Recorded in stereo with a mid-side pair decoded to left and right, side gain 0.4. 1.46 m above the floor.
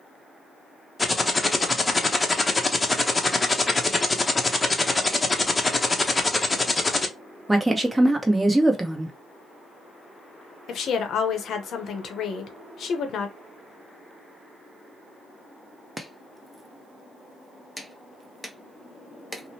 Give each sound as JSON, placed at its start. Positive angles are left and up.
{"t": 1.0, "sound": "typing on a keyboard", "azimuth_deg": 25, "distance_m": 0.7}
{"t": 7.5, "sound": "a woman speaking", "azimuth_deg": -15, "distance_m": 0.8}
{"t": 10.7, "sound": "a woman speaking", "azimuth_deg": 65, "distance_m": 0.7}
{"t": 16.0, "sound": "chopping", "azimuth_deg": 0, "distance_m": 0.6}